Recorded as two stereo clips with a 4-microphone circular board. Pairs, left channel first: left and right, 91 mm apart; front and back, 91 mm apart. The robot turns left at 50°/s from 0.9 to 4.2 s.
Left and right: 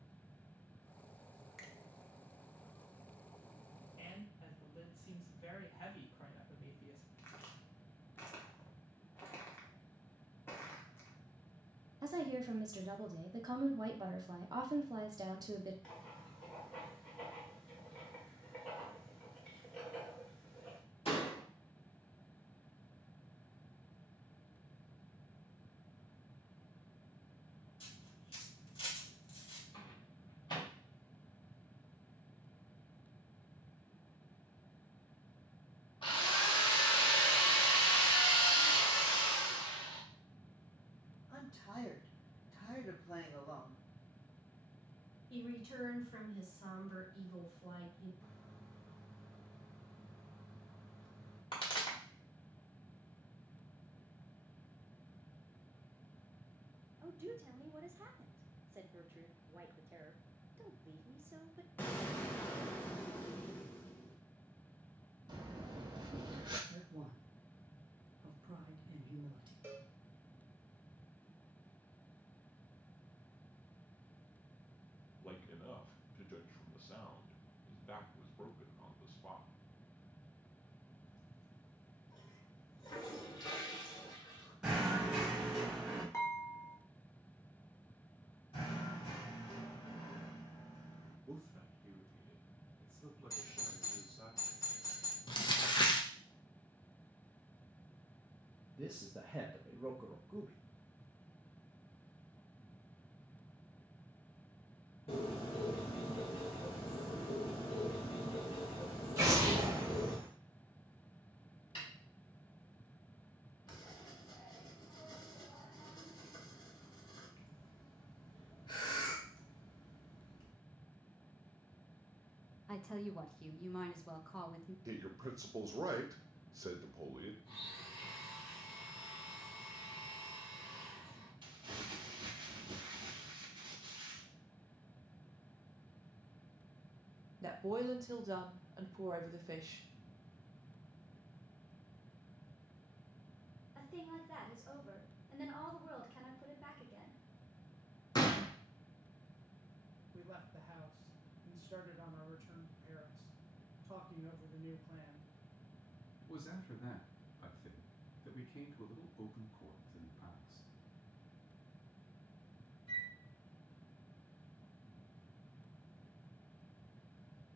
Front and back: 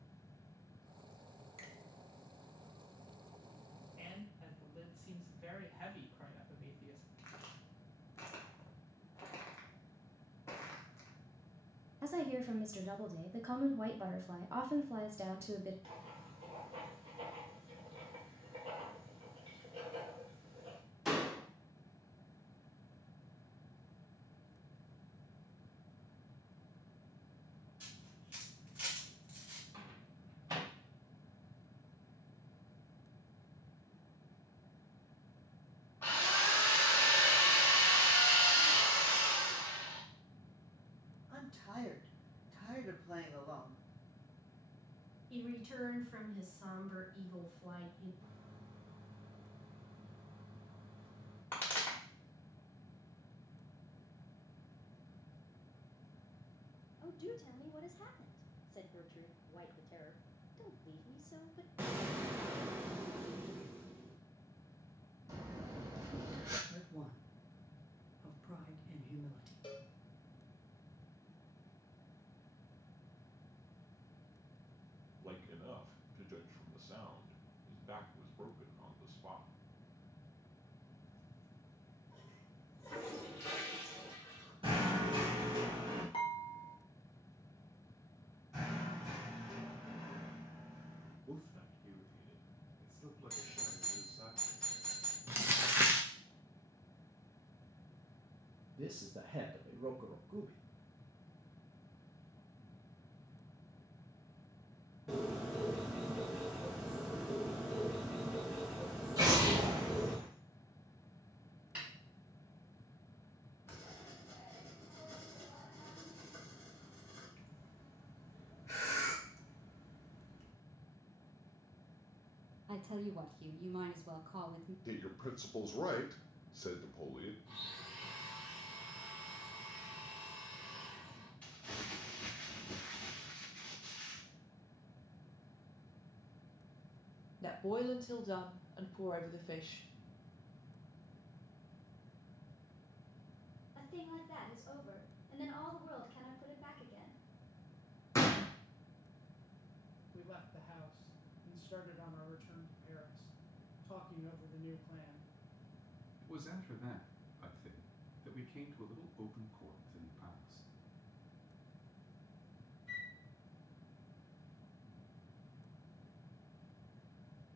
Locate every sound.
1.6 s a finger snap: straight behind, 0.8 m; by 1.7 s 170° left, 0.8 m
4.0 s a woman speaking: 110° left, 1.9 m; by 7.0 s 100° left, 1.9 m
7.2 s a crack: 40° left, 0.8 m
12.0 s a woman speaking: 125° right, 0.6 m
15.8 s writing: 170° left, 1.2 m
21.1 s a door slam: 90° left, 1.3 m
27.8 s a camera shutter: 105° left, 1.8 m
29.7 s a microwave: 130° left, 1.0 m
36.0 s a drill: 65° left, 0.8 m
41.3 s a man speaking: 85° left, 1.0 m
45.3 s a woman speaking: 95° left, 1.8 m
48.2 s a microwave: 175° left, 0.7 m
51.5 s a pop: 70° left, 1.4 m
57.0 s a woman speaking: 30° right, 0.5 m
61.8 s an explosion: 135° left, 0.6 m
65.3 s breathing: 125° right, 0.8 m
66.7 s a man speaking: 95° right, 0.9 m
69.6 s a cowbell: 25° right, 0.5 m
75.2 s a man speaking: 150° left, 0.7 m
81.0 s a toilet flushing: 55° left, 1.1 m
84.6 s knocking: 170° right, 1.1 m
86.1 s dishes clattering: 30° left, 0.7 m
88.5 s knocking: 95° left, 1.7 m
91.3 s a man speaking: 155° right, 1.0 m
93.3 s a doorbell: 80° left, 1.0 m
95.3 s crumpling: 115° left, 0.6 m
98.8 s a man speaking: 165° right, 0.5 m
105.1 s a bird: 95° left, 1.0 m
109.2 s an explosion: 140° right, 1.0 m
111.8 s a snare drum: 105° left, 1.8 m
113.7 s writing: 60° left, 1.3 m
117.4 s breathing: 60° left, 0.9 m
122.7 s a woman speaking: 170° left, 0.5 m
124.8 s a man speaking: 45° right, 0.6 m
127.5 s a blender: 105° left, 1.8 m
131.4 s crumpling: 75° right, 0.6 m
137.4 s a woman speaking: 40° right, 0.6 m
143.8 s a woman speaking: 5° left, 0.7 m
148.2 s a gunshot: 55° left, 0.5 m
150.1 s a man speaking: 40° right, 0.6 m
156.2 s a man speaking: 100° left, 2 m
162.9 s a flute: 85° left, 1.6 m